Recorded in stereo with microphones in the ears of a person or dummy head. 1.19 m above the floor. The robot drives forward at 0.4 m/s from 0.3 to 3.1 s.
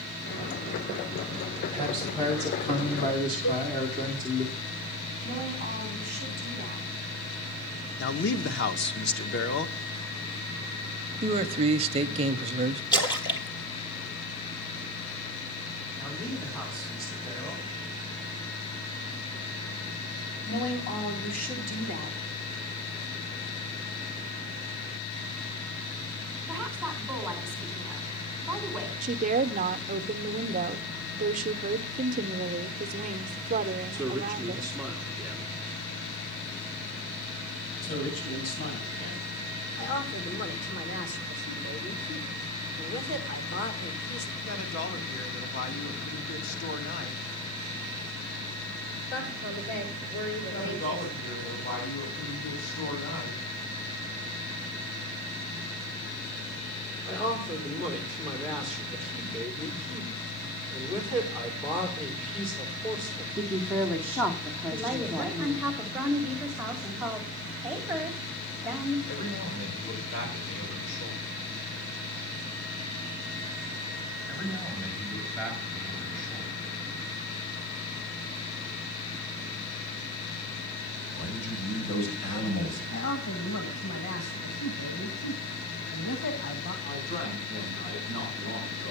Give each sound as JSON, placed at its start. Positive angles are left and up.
{"t": 1.7, "sound": "a man speaking", "side_deg": 25, "distance_m": 1.8}
{"t": 3.4, "sound": "a cowbell", "side_deg": 45, "distance_m": 0.7}
{"t": 5.2, "sound": "a woman speaking", "side_deg": 65, "distance_m": 9.0}
{"t": 8.0, "sound": "a man speaking", "side_deg": 55, "distance_m": 0.7}
{"t": 11.2, "sound": "a man speaking", "side_deg": -30, "distance_m": 0.6}
{"t": 12.9, "sound": "a splash", "side_deg": 20, "distance_m": 0.9}
{"t": 16.0, "sound": "a man speaking", "side_deg": 15, "distance_m": 4.0}
{"t": 20.5, "sound": "a woman speaking", "side_deg": 40, "distance_m": 3.0}
{"t": 26.5, "sound": "a woman speaking", "side_deg": 5, "distance_m": 3.5}
{"t": 29.0, "sound": "a woman speaking", "side_deg": -40, "distance_m": 0.6}
{"t": 33.9, "sound": "a man speaking", "side_deg": 0, "distance_m": 3.0}
{"t": 37.8, "sound": "a man speaking", "side_deg": 80, "distance_m": 7.0}
{"t": 39.8, "sound": "a man speaking", "side_deg": 55, "distance_m": 1.6}
{"t": 44.4, "sound": "a man speaking", "side_deg": 85, "distance_m": 2.0}
{"t": 49.1, "sound": "a woman speaking", "side_deg": 45, "distance_m": 4.0}
{"t": 50.4, "sound": "a man speaking", "side_deg": 75, "distance_m": 3.5}
{"t": 57.0, "sound": "a man speaking", "side_deg": 25, "distance_m": 3.5}
{"t": 63.4, "sound": "a woman speaking", "side_deg": 10, "distance_m": 1.1}
{"t": 64.7, "sound": "a woman speaking", "side_deg": -5, "distance_m": 1.5}
{"t": 69.1, "sound": "a man speaking", "side_deg": 70, "distance_m": 5.0}
{"t": 74.2, "sound": "a man speaking", "side_deg": 10, "distance_m": 6.5}
{"t": 81.1, "sound": "a man speaking", "side_deg": 80, "distance_m": 4.5}
{"t": 82.9, "sound": "a man speaking", "side_deg": 75, "distance_m": 1.3}
{"t": 86.8, "sound": "a man speaking", "side_deg": 65, "distance_m": 8.0}